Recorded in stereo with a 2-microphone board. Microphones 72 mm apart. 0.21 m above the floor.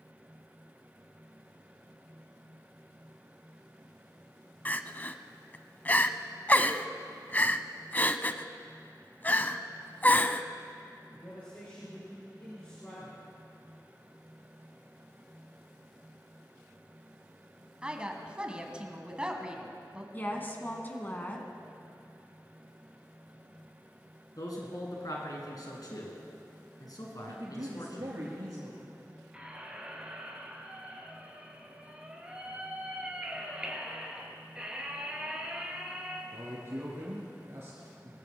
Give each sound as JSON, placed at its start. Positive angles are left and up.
{"t": 4.7, "sound": "crying", "side_deg": 25, "distance_m": 0.6}
{"t": 11.1, "sound": "a man speaking", "side_deg": 30, "distance_m": 5.5}
{"t": 17.8, "sound": "a woman speaking", "side_deg": -15, "distance_m": 1.7}
{"t": 20.1, "sound": "a woman speaking", "side_deg": 25, "distance_m": 2.0}
{"t": 24.4, "sound": "a man speaking", "side_deg": 60, "distance_m": 2.5}
{"t": 27.3, "sound": "a woman speaking", "side_deg": -55, "distance_m": 4.5}
{"t": 29.3, "sound": "a squeak", "side_deg": -15, "distance_m": 2.0}
{"t": 36.3, "sound": "a man speaking", "side_deg": -35, "distance_m": 3.5}